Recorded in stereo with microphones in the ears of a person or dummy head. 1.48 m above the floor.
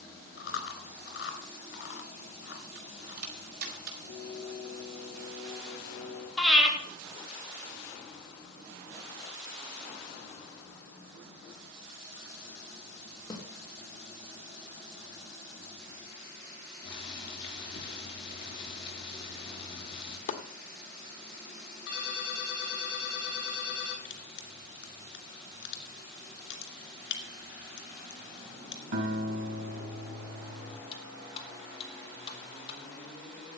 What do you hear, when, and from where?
0.4 s chewing: 70° left (ahead or behind), 4 m
2.8 s a crack: 55° right (ahead or behind), 5.5 m
4.0 s singing: 15° right (ahead or behind), 6 m
6.4 s breathing: 5° left (ahead or behind), 3 m
13.3 s a snare drum: 30° left (ahead or behind), 2.5 m
16.8 s boiling: 30° left (ahead or behind), 5 m
20.3 s chopping: 45° left (ahead or behind), 1.6 m
21.9 s a ringtone: 65° left (ahead or behind), 7.5 m
24.1 s crushing: 75° left (ahead or behind), 2 m
28.9 s a guitar: 50° right (ahead or behind), 2.5 m
30.9 s cutlery clinking: 35° left (ahead or behind), 2 m